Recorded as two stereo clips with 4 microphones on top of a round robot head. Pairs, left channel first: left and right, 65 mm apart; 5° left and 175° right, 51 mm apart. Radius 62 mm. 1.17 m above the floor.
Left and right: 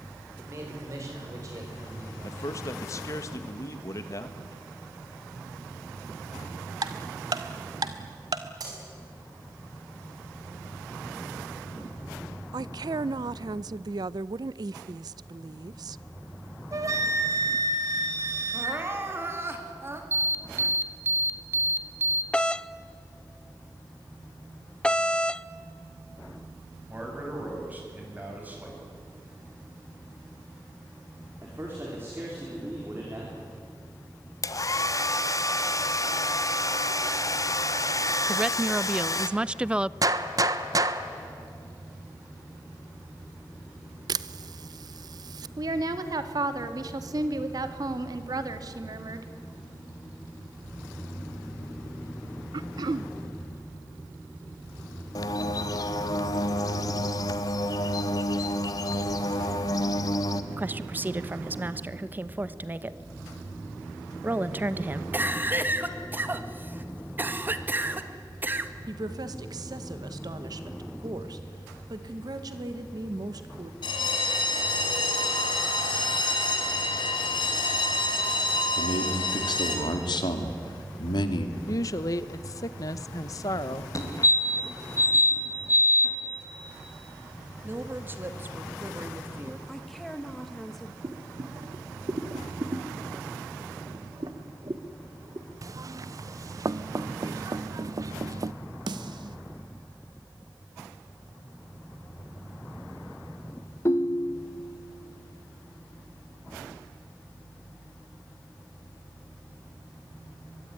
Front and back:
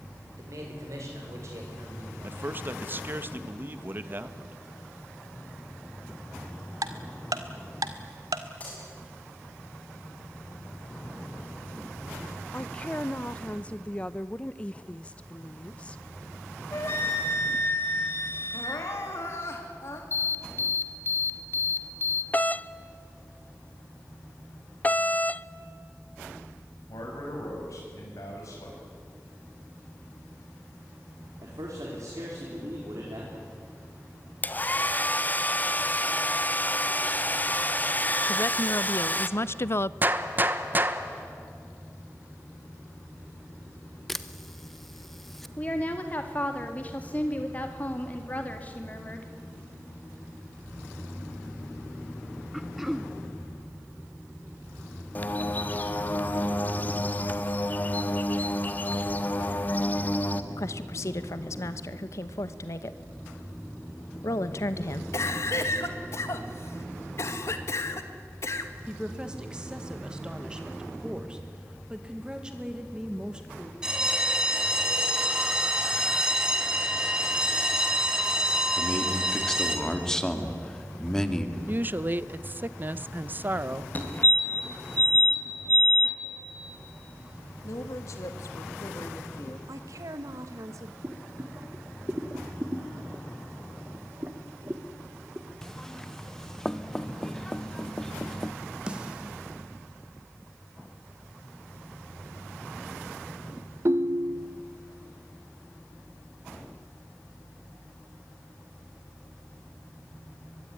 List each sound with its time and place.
0.4 s a man speaking: 145° right, 5.5 m; by 2.8 s 125° right, 7 m
2.2 s a man speaking: 140° left, 1.6 m
6.8 s ticking: 135° right, 0.9 m
8.6 s breaking glass: 60° right, 6.5 m
12.5 s a woman speaking: 65° right, 0.6 m
16.7 s a flute: 50° right, 1.6 m
18.5 s crying: 35° right, 3 m
20.1 s an alarm: 40° right, 1.4 m
22.3 s a doorbell: 25° left, 0.5 m
26.9 s a man speaking: 25° right, 7 m
31.4 s a man speaking: 150° right, 4 m
34.4 s a hair dryer: 60° left, 1.2 m
38.3 s a woman speaking: 15° right, 0.5 m
40.0 s a gunshot: 120° right, 1.1 m
44.1 s a camera shutter: 80° right, 0.7 m
45.6 s a woman speaking: 60° right, 2.0 m
52.5 s throat clearing: 90° right, 0.7 m
55.1 s a bird: 60° left, 1.1 m
60.5 s a woman speaking: 25° right, 1.2 m
65.1 s a cough: 30° right, 2 m
68.9 s a woman speaking: 100° right, 1.7 m
73.8 s a bell: 110° left, 2.5 m
78.8 s a man speaking: 85° left, 2.5 m
81.7 s a woman speaking: 135° left, 0.8 m
84.0 s a fire alarm: 60° left, 3.5 m
87.6 s a woman speaking: 30° right, 1.8 m
89.7 s a woman speaking: straight behind, 1.7 m
91.0 s boiling: 120° right, 1.3 m
95.6 s knocking: 75° right, 0.6 m
98.9 s a snare drum: 100° right, 0.8 m
103.8 s a ringtone: 150° left, 0.6 m